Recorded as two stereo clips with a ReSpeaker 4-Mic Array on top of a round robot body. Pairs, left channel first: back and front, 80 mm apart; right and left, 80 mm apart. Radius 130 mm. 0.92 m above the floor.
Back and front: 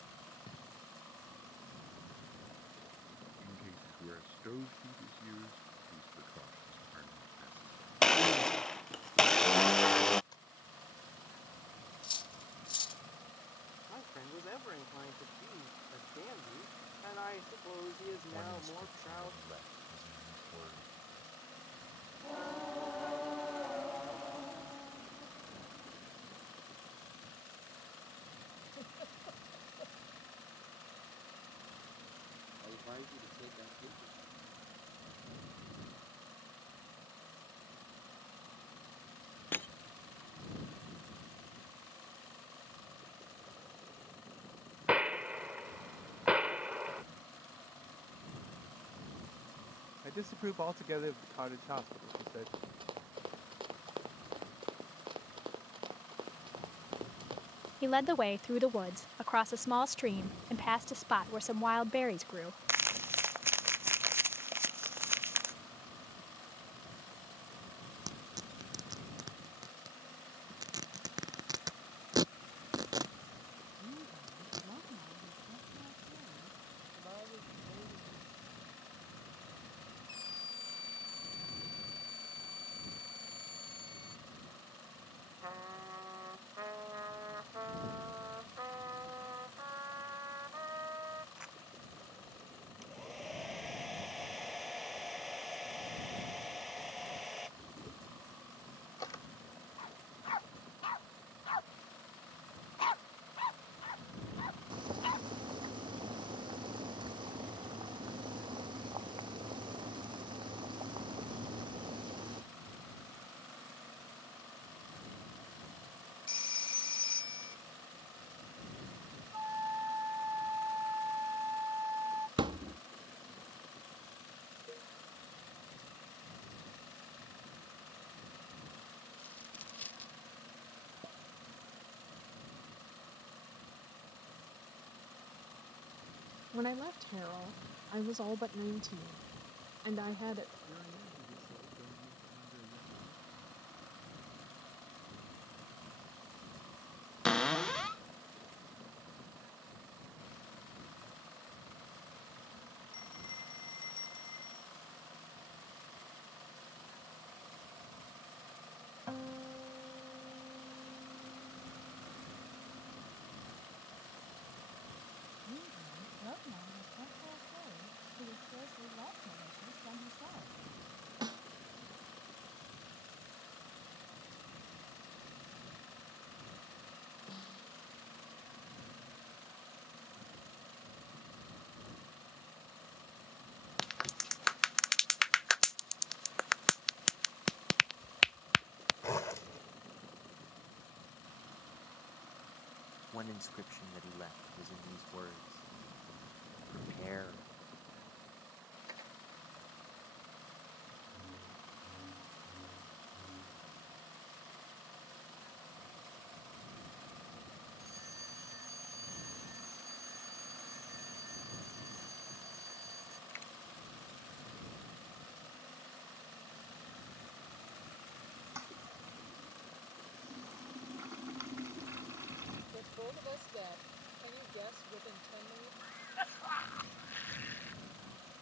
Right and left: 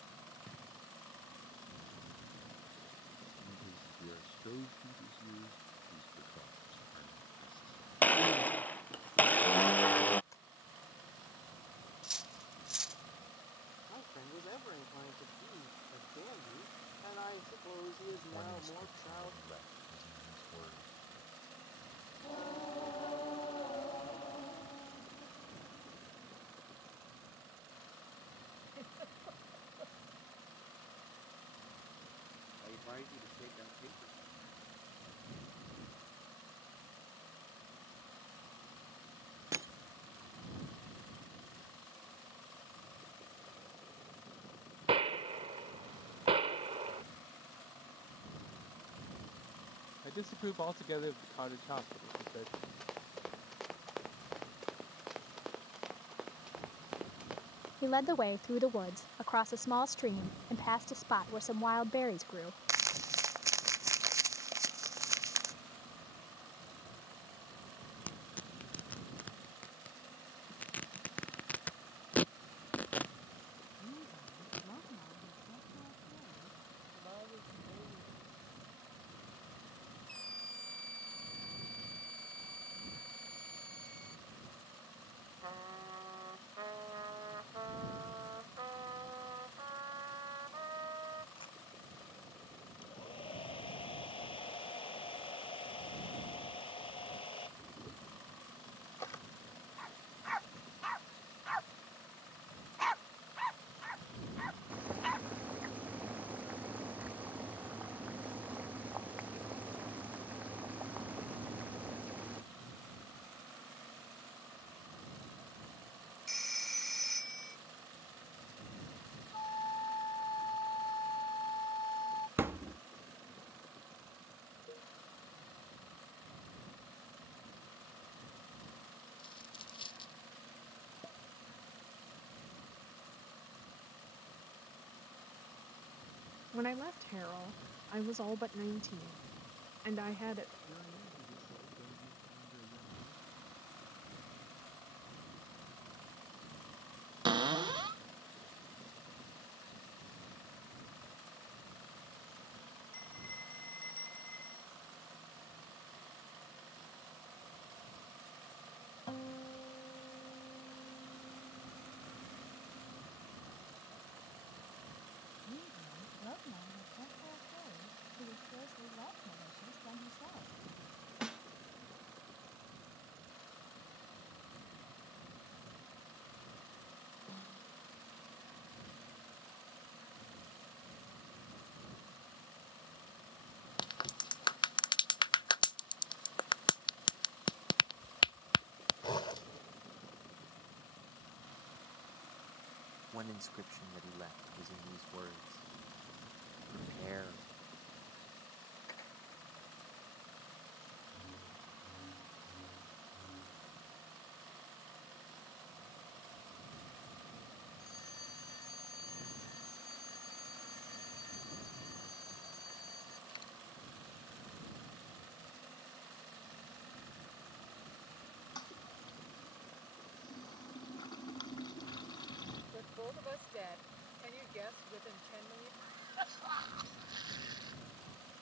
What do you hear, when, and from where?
0.5 s an explosion: 175° right
3.4 s a man speaking: 70° right
8.0 s a blender: 110° right
10.3 s tapping: 145° right
12.0 s cutlery clinking: 170° left
13.9 s a man speaking: 120° right
18.3 s a man speaking: 45° right
22.1 s singing: 90° right
28.7 s a giggle: 145° left
32.6 s a man speaking: 30° right
39.5 s crushing: 125° left
44.9 s a gunshot: 75° left
50.0 s a man speaking: 50° right
51.8 s running footsteps: 10° right; by 57.7 s 15° left
57.8 s a woman speaking: 90° right
62.7 s crumpling: 50° left
68.1 s tearing paper: 25° right
73.8 s a woman speaking: 35° right
77.0 s a woman speaking: 45° left
80.1 s a scream: 170° right
85.4 s a trumpet: 50° left
91.3 s crumpling: 80° right
92.8 s a hair dryer: 90° right
97.6 s a camera shutter: 145° right
99.8 s a dog barking: straight behind
104.7 s boiling: 15° left
116.3 s a phone ringing: straight behind
119.3 s a flute: 60° right
122.4 s a thud: 25° left
124.7 s a cowbell: 85° right
129.2 s a dropped coin: 110° right
131.0 s a pop: 10° right
136.5 s a woman speaking: 30° left
140.7 s a man speaking: 50° right
147.2 s a cupboard door: 100° left
152.9 s a bell: 160° right
159.1 s a guitar: 60° right
165.5 s a woman speaking: 45° right
171.2 s a snare drum: 10° left
177.3 s a snare drum: 160° right
183.8 s a crack: 95° right
189.0 s a zipper: 125° right
193.1 s a man speaking: 130° left
198.9 s dishes clattering: 45° right
201.1 s a whoosh: 65° right
207.8 s a bell: 50° right
213.3 s a dropped coin: 120° right
218.6 s a toilet flushing: 55° right
222.7 s a woman speaking: 15° left
225.8 s a cough: 115° left